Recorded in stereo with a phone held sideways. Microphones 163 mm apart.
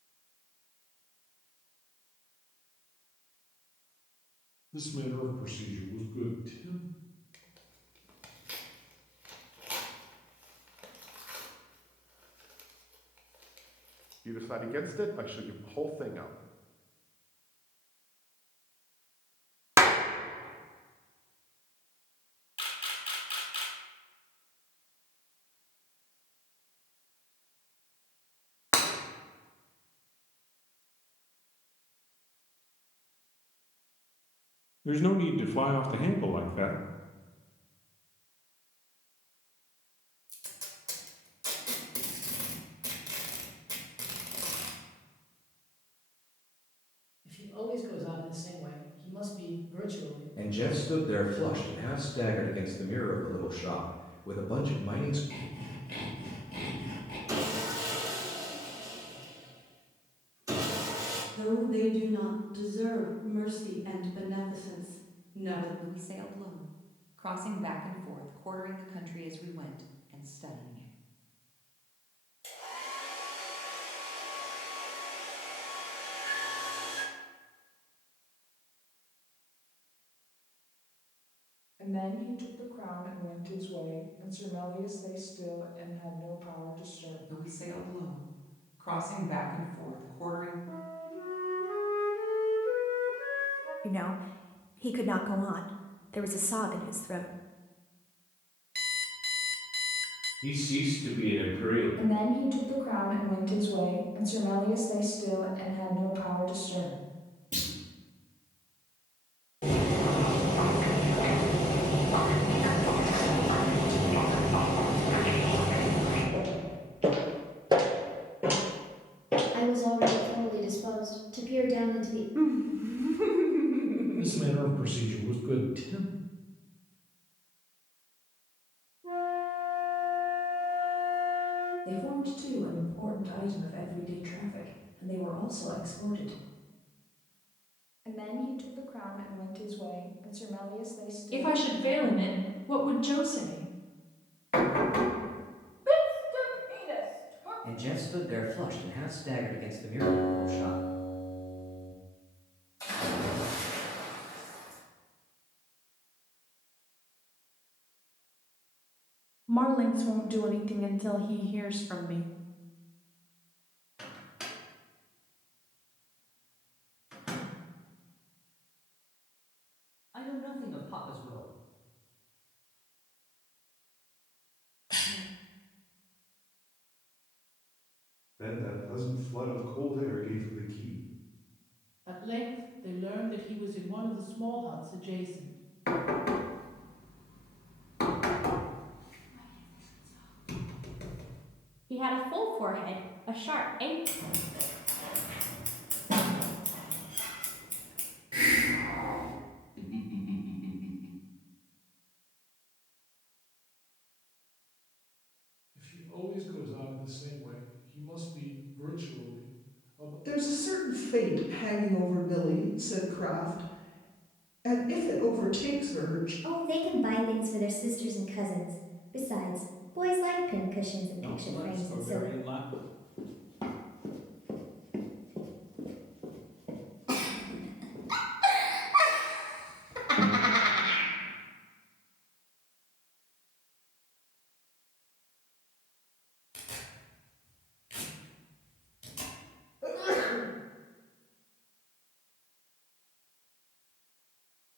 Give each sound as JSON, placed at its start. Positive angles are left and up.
{"t": 4.7, "sound": "a man speaking", "side_deg": 15, "distance_m": 0.6}
{"t": 7.3, "sound": "tearing paper", "side_deg": -10, "distance_m": 0.7}
{"t": 14.2, "sound": "a man speaking", "side_deg": -10, "distance_m": 0.5}
{"t": 19.8, "sound": "a clap", "side_deg": -15, "distance_m": 0.7}
{"t": 22.6, "sound": "a camera shutter", "side_deg": 35, "distance_m": 0.8}
{"t": 28.7, "sound": "breaking glass", "side_deg": 15, "distance_m": 0.8}
{"t": 34.9, "sound": "a man speaking", "side_deg": 40, "distance_m": 0.5}
{"t": 40.3, "sound": "tape being pulled", "side_deg": -25, "distance_m": 0.8}
{"t": 47.2, "sound": "a man speaking", "side_deg": 0, "distance_m": 1.2}
{"t": 50.4, "sound": "a man speaking", "side_deg": 30, "distance_m": 0.7}
{"t": 55.3, "sound": "sawing", "side_deg": 70, "distance_m": 1.8}
{"t": 57.3, "sound": "sawing", "side_deg": -20, "distance_m": 0.7}
{"t": 61.4, "sound": "a woman speaking", "side_deg": -55, "distance_m": 1.9}
{"t": 65.8, "sound": "a woman speaking", "side_deg": -35, "distance_m": 0.7}
{"t": 72.4, "sound": "a hair dryer", "side_deg": 35, "distance_m": 1.3}
{"t": 76.0, "sound": "a clink", "side_deg": 20, "distance_m": 0.5}
{"t": 81.8, "sound": "a woman speaking", "side_deg": 75, "distance_m": 2.0}
{"t": 87.3, "sound": "a woman speaking", "side_deg": 40, "distance_m": 1.6}
{"t": 90.7, "sound": "a flute", "side_deg": 30, "distance_m": 1.5}
{"t": 93.8, "sound": "a woman speaking", "side_deg": 15, "distance_m": 0.5}
{"t": 98.8, "sound": "an alarm clock", "side_deg": -80, "distance_m": 0.5}
{"t": 100.4, "sound": "a man speaking", "side_deg": 20, "distance_m": 1.2}
{"t": 102.0, "sound": "a woman speaking", "side_deg": 65, "distance_m": 1.8}
{"t": 107.5, "sound": "a clunk", "side_deg": -50, "distance_m": 1.2}
{"t": 109.6, "sound": "boiling", "side_deg": 50, "distance_m": 1.4}
{"t": 116.3, "sound": "footsteps", "side_deg": -50, "distance_m": 1.4}
{"t": 119.5, "sound": "a woman speaking", "side_deg": -50, "distance_m": 1.4}
{"t": 122.3, "sound": "laughter", "side_deg": -15, "distance_m": 0.7}
{"t": 124.2, "sound": "a man speaking", "side_deg": -10, "distance_m": 1.1}
{"t": 129.0, "sound": "a flute", "side_deg": -40, "distance_m": 1.0}
{"t": 131.8, "sound": "a woman speaking", "side_deg": 70, "distance_m": 1.8}
{"t": 138.1, "sound": "a woman speaking", "side_deg": 5, "distance_m": 1.2}
{"t": 141.3, "sound": "a woman speaking", "side_deg": 35, "distance_m": 1.1}
{"t": 144.5, "sound": "knocking", "side_deg": 60, "distance_m": 1.5}
{"t": 145.9, "sound": "a shout", "side_deg": -15, "distance_m": 1.4}
{"t": 147.6, "sound": "a man speaking", "side_deg": -15, "distance_m": 1.1}
{"t": 150.0, "sound": "a guitar", "side_deg": 75, "distance_m": 1.3}
{"t": 152.8, "sound": "a splash", "side_deg": 20, "distance_m": 1.9}
{"t": 159.5, "sound": "a woman speaking", "side_deg": 10, "distance_m": 0.7}
{"t": 164.0, "sound": "a microwave", "side_deg": -5, "distance_m": 1.0}
{"t": 170.1, "sound": "a man speaking", "side_deg": 15, "distance_m": 1.2}
{"t": 174.9, "sound": "a cough", "side_deg": 25, "distance_m": 0.6}
{"t": 178.4, "sound": "a man speaking", "side_deg": 25, "distance_m": 2.0}
{"t": 182.1, "sound": "a woman speaking", "side_deg": -45, "distance_m": 1.2}
{"t": 185.9, "sound": "knocking", "side_deg": 85, "distance_m": 0.7}
{"t": 191.9, "sound": "a woman speaking", "side_deg": -30, "distance_m": 0.6}
{"t": 194.1, "sound": "scissors", "side_deg": -50, "distance_m": 0.9}
{"t": 198.3, "sound": "a hiss", "side_deg": -30, "distance_m": 0.9}
{"t": 199.8, "sound": "laughter", "side_deg": 80, "distance_m": 1.8}
{"t": 205.8, "sound": "a man speaking", "side_deg": -30, "distance_m": 1.7}
{"t": 210.2, "sound": "a woman speaking", "side_deg": 60, "distance_m": 1.6}
{"t": 216.4, "sound": "a woman speaking", "side_deg": -50, "distance_m": 1.1}
{"t": 221.2, "sound": "a man speaking", "side_deg": 35, "distance_m": 1.2}
{"t": 222.7, "sound": "running footsteps", "side_deg": 35, "distance_m": 1.6}
{"t": 227.1, "sound": "a giggle", "side_deg": -25, "distance_m": 0.9}
{"t": 230.2, "sound": "a guitar", "side_deg": -70, "distance_m": 1.4}
{"t": 236.5, "sound": "tearing paper", "side_deg": 45, "distance_m": 1.3}
{"t": 239.8, "sound": "a sneeze", "side_deg": 20, "distance_m": 1.3}